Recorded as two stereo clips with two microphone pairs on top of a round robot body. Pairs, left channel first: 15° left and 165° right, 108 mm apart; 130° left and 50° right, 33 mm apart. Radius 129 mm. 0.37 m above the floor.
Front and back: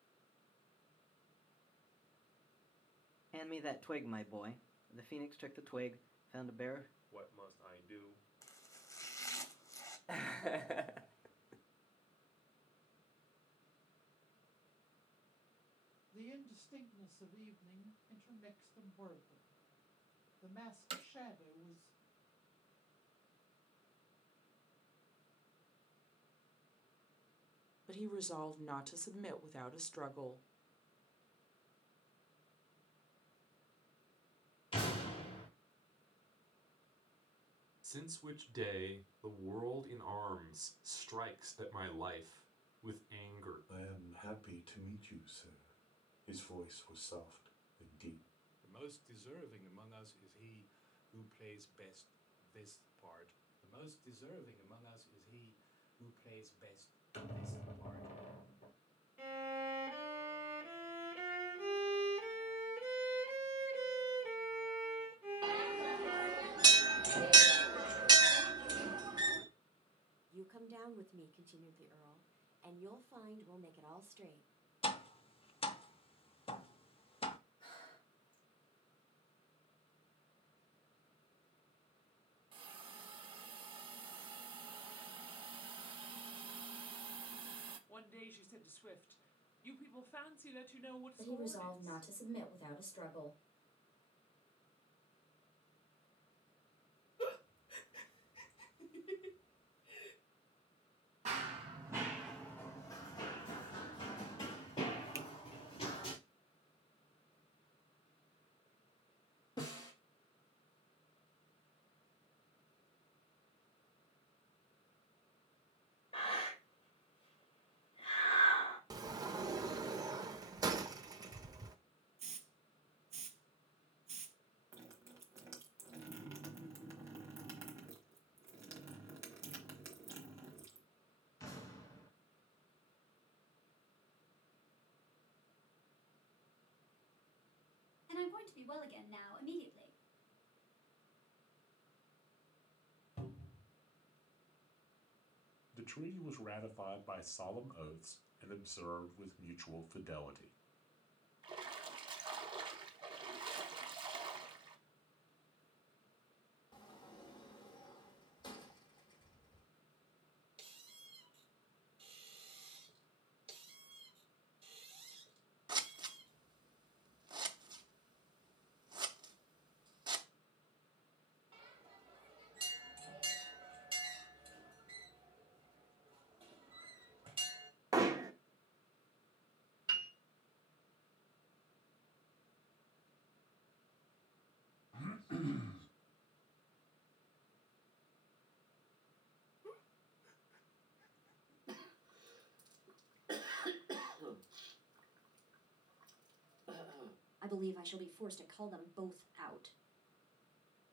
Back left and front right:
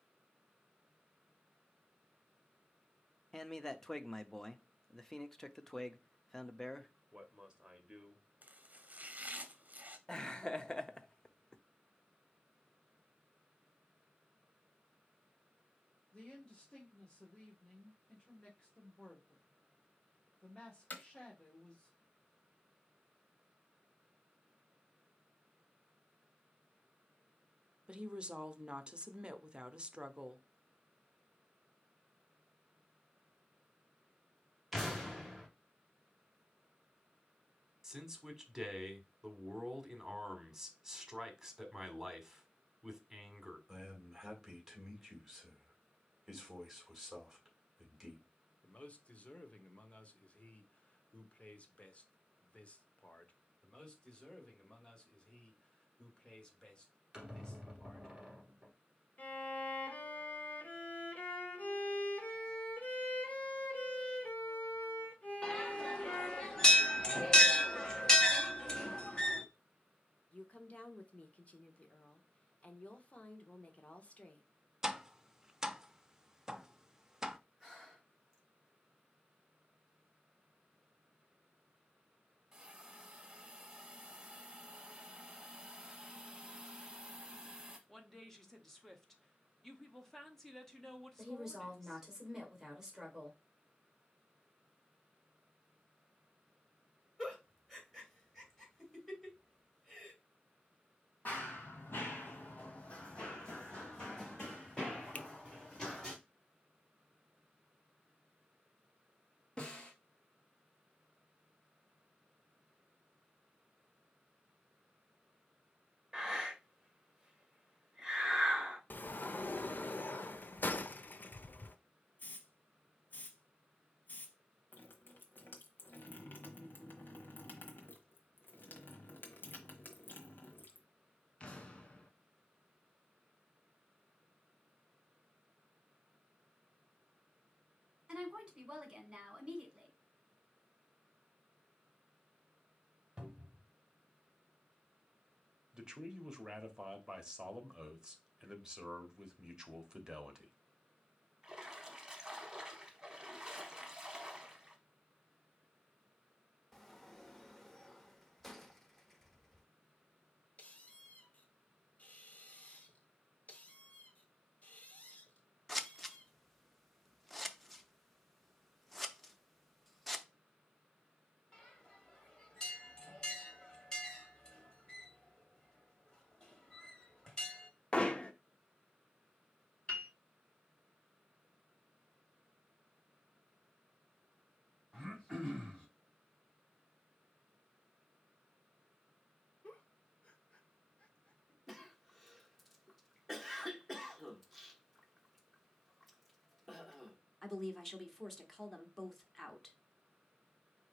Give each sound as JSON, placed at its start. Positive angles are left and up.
{"t": 3.3, "sound": "a man speaking", "azimuth_deg": 75, "distance_m": 0.8}
{"t": 7.1, "sound": "a man speaking", "azimuth_deg": -25, "distance_m": 1.4}
{"t": 8.4, "sound": "chopping", "azimuth_deg": -35, "distance_m": 0.9}
{"t": 10.1, "sound": "laughter", "azimuth_deg": 90, "distance_m": 0.9}
{"t": 16.1, "sound": "a man speaking", "azimuth_deg": 70, "distance_m": 1.5}
{"t": 20.9, "sound": "hammering", "azimuth_deg": 155, "distance_m": 1.1}
{"t": 27.9, "sound": "a woman speaking", "azimuth_deg": -60, "distance_m": 0.8}
{"t": 34.7, "sound": "an explosion", "azimuth_deg": 40, "distance_m": 1.8}
{"t": 37.8, "sound": "a man speaking", "azimuth_deg": -130, "distance_m": 1.6}
{"t": 43.7, "sound": "a man speaking", "azimuth_deg": 35, "distance_m": 3.0}
{"t": 48.6, "sound": "a man speaking", "azimuth_deg": 100, "distance_m": 1.2}
{"t": 53.6, "sound": "a man speaking", "azimuth_deg": 70, "distance_m": 2.0}
{"t": 57.1, "sound": "a squeak", "azimuth_deg": 20, "distance_m": 1.6}
{"t": 59.2, "sound": "a violin", "azimuth_deg": 125, "distance_m": 1.9}
{"t": 65.4, "sound": "a bell", "azimuth_deg": 180, "distance_m": 1.3}
{"t": 70.3, "sound": "a woman speaking", "azimuth_deg": 130, "distance_m": 1.4}
{"t": 74.8, "sound": "tapping", "azimuth_deg": 25, "distance_m": 0.7}
{"t": 77.6, "sound": "breathing", "azimuth_deg": 40, "distance_m": 2.5}
{"t": 82.5, "sound": "a hiss", "azimuth_deg": -120, "distance_m": 0.8}
{"t": 87.9, "sound": "a woman speaking", "azimuth_deg": 60, "distance_m": 1.3}
{"t": 91.2, "sound": "a woman speaking", "azimuth_deg": 25, "distance_m": 2.0}
{"t": 97.2, "sound": "a giggle", "azimuth_deg": 45, "distance_m": 3.5}
{"t": 101.2, "sound": "running footsteps", "azimuth_deg": 170, "distance_m": 0.8}
{"t": 105.2, "sound": "a finger snap", "azimuth_deg": 140, "distance_m": 0.8}
{"t": 109.6, "sound": "a snare drum", "azimuth_deg": 65, "distance_m": 1.7}
{"t": 116.1, "sound": "breathing", "azimuth_deg": 25, "distance_m": 2.5}
{"t": 118.9, "sound": "a sliding door", "azimuth_deg": 140, "distance_m": 0.6}
{"t": 122.2, "sound": "a hiss", "azimuth_deg": 165, "distance_m": 0.8}
{"t": 124.7, "sound": "dripping", "azimuth_deg": 130, "distance_m": 1.3}
{"t": 131.4, "sound": "an explosion", "azimuth_deg": 75, "distance_m": 0.9}
{"t": 138.1, "sound": "a woman speaking", "azimuth_deg": 10, "distance_m": 2.5}
{"t": 143.2, "sound": "a cupboard door", "azimuth_deg": 10, "distance_m": 1.5}
{"t": 145.7, "sound": "a man speaking", "azimuth_deg": -5, "distance_m": 1.5}
{"t": 151.4, "sound": "a splash", "azimuth_deg": -120, "distance_m": 0.6}
{"t": 156.7, "sound": "a sliding door", "azimuth_deg": 50, "distance_m": 1.1}
{"t": 160.6, "sound": "a squeak", "azimuth_deg": 165, "distance_m": 1.1}
{"t": 165.7, "sound": "scissors", "azimuth_deg": -150, "distance_m": 0.8}
{"t": 171.5, "sound": "a bell", "azimuth_deg": -175, "distance_m": 1.7}
{"t": 177.9, "sound": "hammering", "azimuth_deg": 155, "distance_m": 0.8}
{"t": 179.9, "sound": "a piano", "azimuth_deg": 155, "distance_m": 1.5}
{"t": 184.9, "sound": "throat clearing", "azimuth_deg": 45, "distance_m": 3.5}
{"t": 189.6, "sound": "a giggle", "azimuth_deg": 80, "distance_m": 1.0}
{"t": 191.7, "sound": "a cough", "azimuth_deg": -150, "distance_m": 1.1}
{"t": 197.4, "sound": "a woman speaking", "azimuth_deg": -155, "distance_m": 1.4}